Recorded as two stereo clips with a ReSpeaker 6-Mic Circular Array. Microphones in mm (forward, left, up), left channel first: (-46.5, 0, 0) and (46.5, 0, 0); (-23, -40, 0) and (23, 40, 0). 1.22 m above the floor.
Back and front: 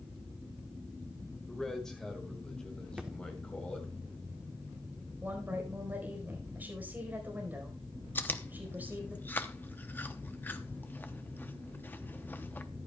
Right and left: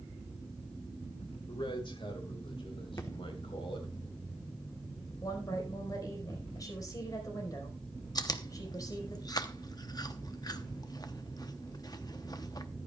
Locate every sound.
1.5 s a man speaking: 95° right, 3 m; by 3.9 s 105° right, 4.5 m
3.0 s a thud: 75° right, 1.1 m
5.2 s a woman speaking: 70° right, 4.5 m
8.2 s chewing: 120° right, 0.8 m